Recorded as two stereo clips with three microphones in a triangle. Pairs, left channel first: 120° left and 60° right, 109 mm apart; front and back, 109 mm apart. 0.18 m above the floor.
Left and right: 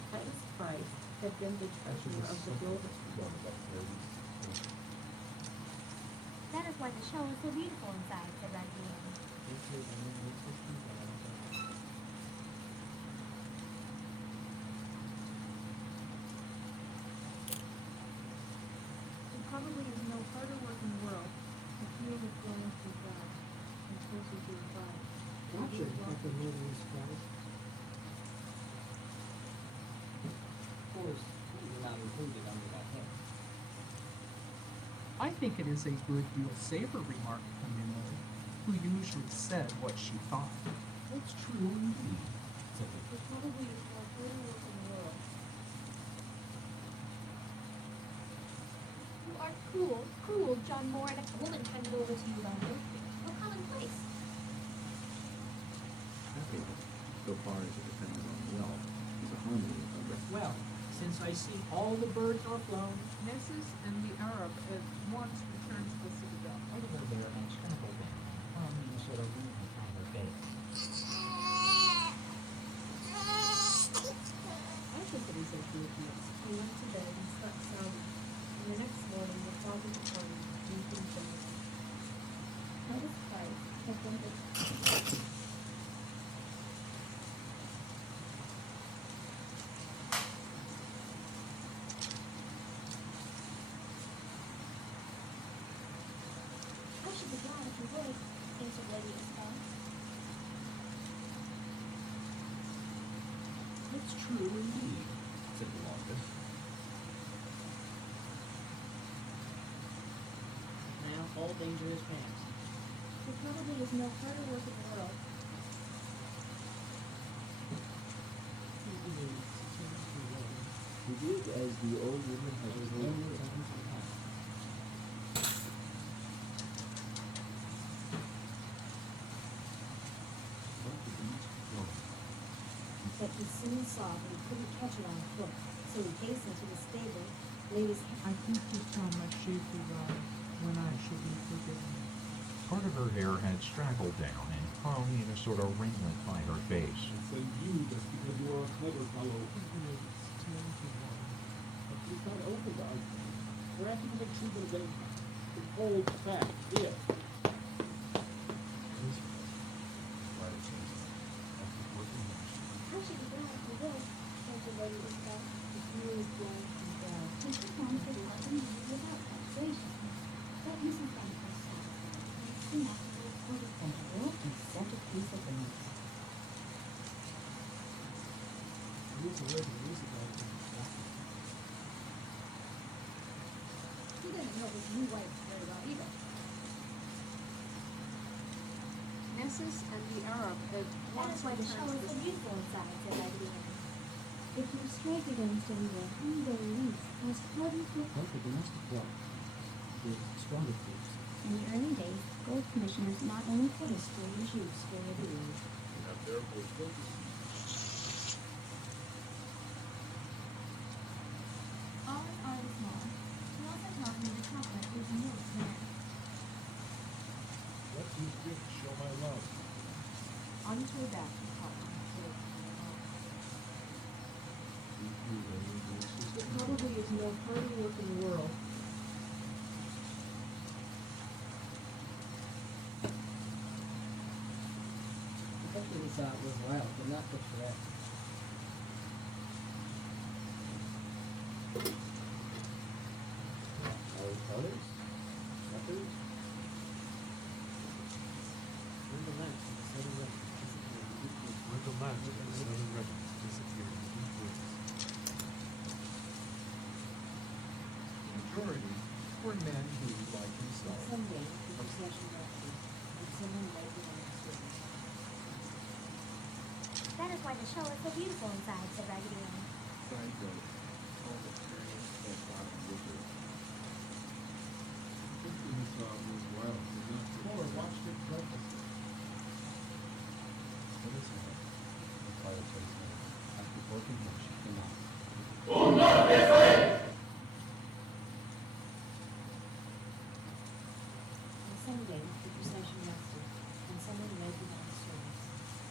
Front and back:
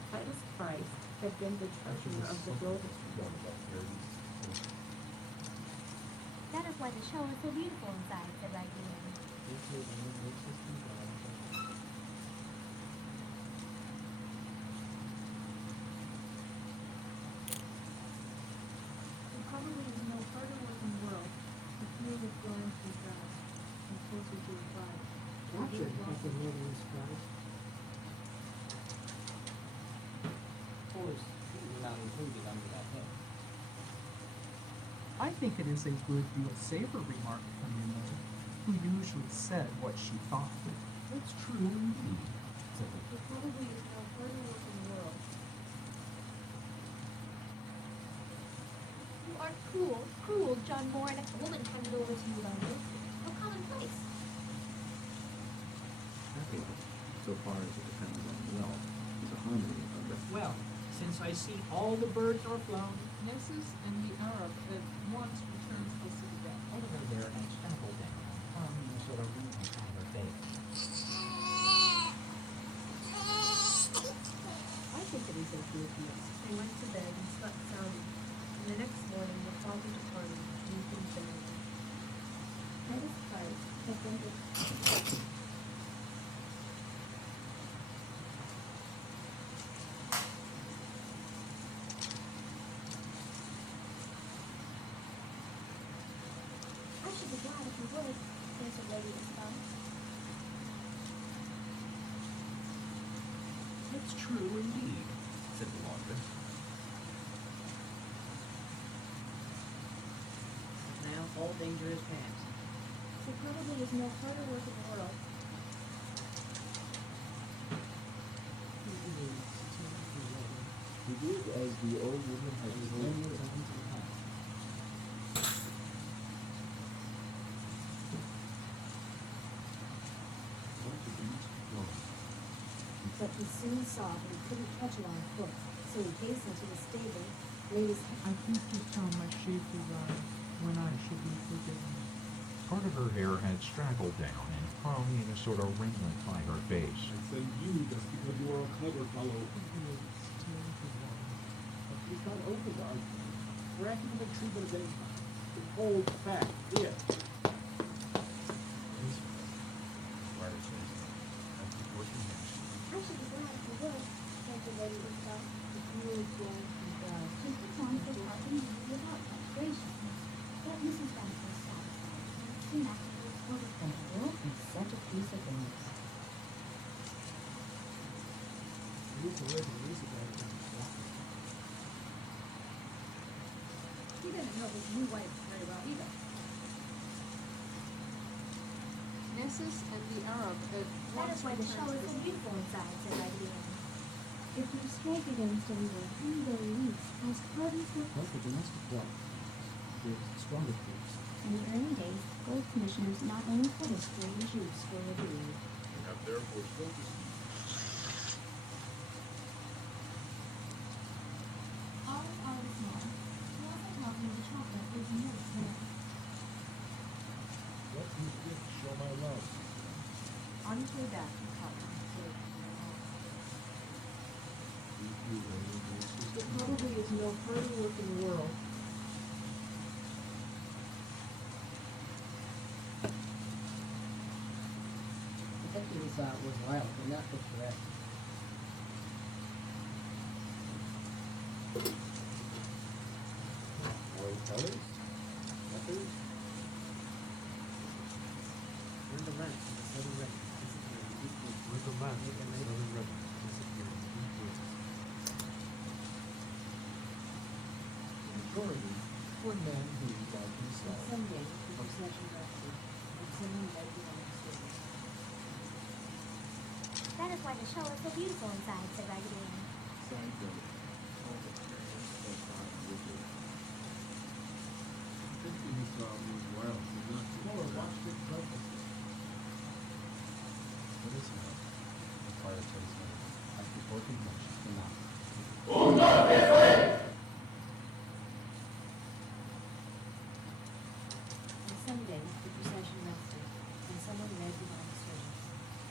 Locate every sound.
0.1 s a woman speaking: 60° right, 1.8 m
1.9 s a man speaking: 60° right, 5 m
6.5 s a woman speaking: 120° right, 1.0 m
9.5 s a man speaking: 55° right, 5 m
11.5 s a violin: 60° right, 3.5 m
17.5 s a camera shutter: 90° left, 0.7 m
19.3 s a woman speaking: 175° right, 1.8 m
21.8 s a woman speaking: 50° right, 2.5 m
25.5 s a man speaking: 70° right, 2.5 m
30.9 s a man speaking: 65° right, 4 m
35.2 s a woman speaking: 160° right, 1.0 m
41.1 s a man speaking: 50° right, 6 m
43.1 s a woman speaking: 55° right, 3.5 m
49.2 s a woman speaking: 120° left, 1.1 m
51.3 s a woman speaking: 40° right, 2.5 m
56.3 s a man speaking: 105° right, 1.5 m
60.3 s a man speaking: 95° right, 2 m
63.2 s a woman speaking: 170° right, 1.6 m
66.7 s a man speaking: 65° right, 4 m
70.4 s a baby crying: 20° right, 1.0 m
74.9 s a woman speaking: 55° right, 4 m
76.4 s a woman speaking: 80° right, 3 m
82.9 s a woman speaking: 50° right, 3.5 m
84.5 s scissors: 35° right, 1.6 m
90.1 s a clap: 165° right, 1.0 m
97.0 s a woman speaking: 65° right, 4 m
103.9 s a man speaking: 85° right, 2.5 m
110.9 s a man speaking: 50° right, 3 m
113.3 s a woman speaking: 30° right, 2.5 m
118.8 s a woman speaking: 35° right, 3.5 m
121.1 s a man speaking: 45° right, 3.5 m
122.7 s a man speaking: 55° right, 3.5 m
125.3 s breaking glass: 30° right, 2.5 m
130.8 s a man speaking: 145° left, 1.7 m
133.2 s a woman speaking: 55° right, 4 m
138.2 s a woman speaking: 115° right, 2 m
142.7 s a man speaking: 55° left, 1.1 m
147.1 s a man speaking: 60° right, 3 m
149.5 s a woman speaking: 10° left, 1.3 m
152.1 s a man speaking: 55° right, 2 m
156.1 s running footsteps: straight ahead, 0.8 m; by 158.6 s 60° right, 1.8 m
158.9 s a man speaking: 85° right, 2.5 m
162.9 s a woman speaking: 65° right, 3 m
165.7 s a woman speaking: 55° right, 4 m
167.4 s a woman speaking: 50° right, 3.5 m
173.8 s a woman speaking: 50° right, 3.5 m
179.1 s a man speaking: 35° right, 2.5 m
184.2 s a woman speaking: 70° right, 2.5 m
189.3 s a woman speaking: 165° left, 1.4 m
191.2 s a woman speaking: 55° right, 2.5 m
193.1 s a snare drum: 45° right, 5 m
194.6 s a woman speaking: 75° right, 2.5 m
198.1 s a man speaking: 35° right, 3.5 m
201.4 s a woman speaking: 125° right, 1.5 m
203.8 s a woman speaking: 55° right, 4.5 m
205.9 s a man speaking: 100° right, 2.0 m
207.5 s tearing paper: 105° left, 0.5 m
212.1 s a woman speaking: 170° right, 2 m
217.9 s a man speaking: 140° right, 1.4 m
220.6 s a woman speaking: 85° left, 1.5 m
225.0 s a man speaking: 150° left, 1.4 m
226.3 s a woman speaking: 35° right, 3 m
233.0 s a thud: 85° right, 2.0 m
235.6 s a man speaking: 45° right, 4.5 m
241.8 s dishes clattering: 25° right, 1.2 m
244.1 s a man speaking: 65° right, 5 m
249.1 s a man speaking: 65° right, 2.5 m
251.7 s a man speaking: 35° left, 1.1 m
255.2 s a finger snap: 40° right, 1.7 m
258.2 s a man speaking: 155° right, 1.8 m
260.8 s a woman speaking: 55° right, 2.5 m
267.2 s a woman speaking: 55° left, 1.0 m
270.0 s a man speaking: 120° right, 1.9 m
275.3 s a man speaking: 70° right, 2.5 m
277.4 s a man speaking: 40° right, 2.5 m
281.0 s a man speaking: 50° right, 4 m
285.7 s a shout: 20° right, 1.1 m
291.6 s a woman speaking: 70° right, 3.5 m